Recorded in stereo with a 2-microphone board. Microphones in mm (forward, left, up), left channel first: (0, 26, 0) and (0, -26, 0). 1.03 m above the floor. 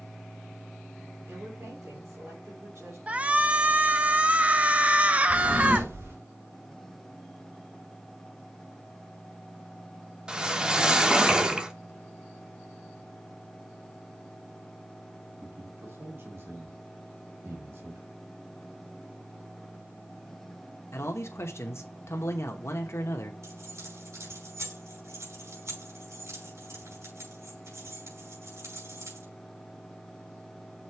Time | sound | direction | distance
1.3 | a woman speaking | 70° right (ahead or behind) | 3.5 m
3.1 | a shout | 25° right (ahead or behind) | 0.6 m
5.3 | a drawer | 70° right (ahead or behind) | 3 m
10.3 | a whoosh | 15° right (ahead or behind) | 0.8 m
15.4 | a man speaking | 55° right (ahead or behind) | 1.5 m
20.9 | a man speaking | 60° left (ahead or behind) | 0.9 m
23.4 | keys jangling | 75° right (ahead or behind) | 5 m